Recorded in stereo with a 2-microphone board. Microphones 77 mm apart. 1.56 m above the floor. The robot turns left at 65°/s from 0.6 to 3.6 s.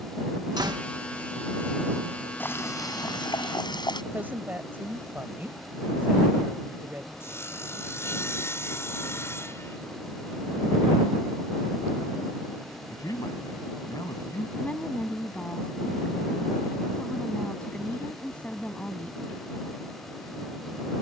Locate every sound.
0.6 s a door slam: 65° right (ahead or behind); by 0.9 s 70° right (ahead or behind)
2.4 s boiling: 155° left; by 4.0 s 75° left
4.1 s a woman speaking: 25° right (ahead or behind)
7.2 s sawing: 35° left (ahead or behind)
12.9 s a man speaking: 50° left (ahead or behind)
14.6 s a woman speaking: 15° left (ahead or behind)